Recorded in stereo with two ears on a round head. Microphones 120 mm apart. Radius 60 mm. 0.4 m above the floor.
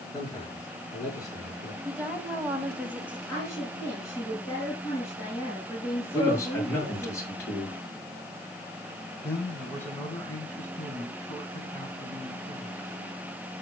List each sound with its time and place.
0.1 s a man speaking: 25° left (ahead or behind), 9 m
1.9 s a woman speaking: 10° right (ahead or behind), 2.5 m
3.3 s a woman speaking: 20° left (ahead or behind), 7 m
6.1 s a man speaking: 20° left (ahead or behind), 8.5 m
9.2 s a man speaking: 15° left (ahead or behind), 3 m